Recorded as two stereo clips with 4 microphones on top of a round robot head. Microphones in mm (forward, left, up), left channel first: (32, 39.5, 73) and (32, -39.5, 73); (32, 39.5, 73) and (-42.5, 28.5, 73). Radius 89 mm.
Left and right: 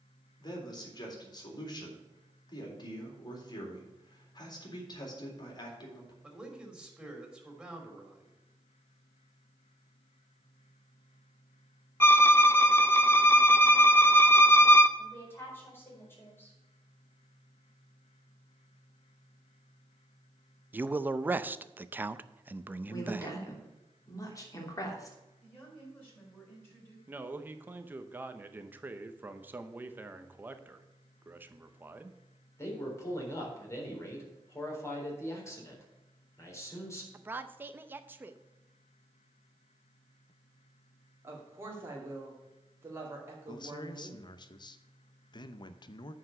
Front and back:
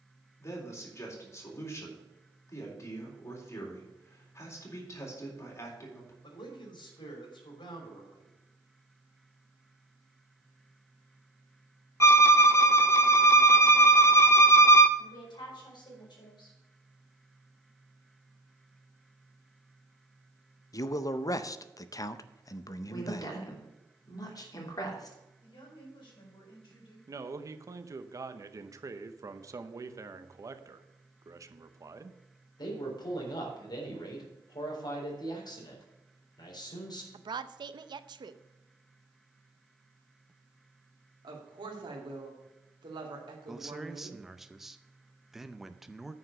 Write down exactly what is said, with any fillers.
Then the suggested solution, the idea or theory, has to be tested by acting upon... But Lincoln's spirits were bound to run. And we attach our signatures. You will arrest the Count and bring him we back. We looked at him, much impressed. The young Englishmen were introduced... No, he claimed to have gotten it in trade from some wayfaring collector, Gresham replied. They were pulling up, at any rate, horrified at the accident. I soon... A broad statement, yet true. Of course I will, the lover echoed. Belisarius and Narcissus then went to North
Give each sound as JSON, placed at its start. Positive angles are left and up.
{"t": 0.4, "sound": "a man speaking", "azimuth_deg": 60, "distance_m": 4.0}
{"t": 6.2, "sound": "a man speaking", "azimuth_deg": -5, "distance_m": 3.0}
{"t": 12.0, "sound": "a violin", "azimuth_deg": 45, "distance_m": 0.7}
{"t": 15.0, "sound": "a woman speaking", "azimuth_deg": 30, "distance_m": 4.5}
{"t": 20.7, "sound": "a man speaking", "azimuth_deg": -25, "distance_m": 0.6}
{"t": 22.9, "sound": "a woman speaking", "azimuth_deg": 45, "distance_m": 3.0}
{"t": 25.4, "sound": "a woman speaking", "azimuth_deg": 25, "distance_m": 5.5}
{"t": 27.1, "sound": "a man speaking", "azimuth_deg": -150, "distance_m": 0.9}
{"t": 32.6, "sound": "a man speaking", "azimuth_deg": 35, "distance_m": 4.0}
{"t": 37.1, "sound": "a woman speaking", "azimuth_deg": -155, "distance_m": 0.6}
{"t": 41.2, "sound": "a woman speaking", "azimuth_deg": -150, "distance_m": 2.5}
{"t": 43.5, "sound": "a man speaking", "azimuth_deg": 105, "distance_m": 0.7}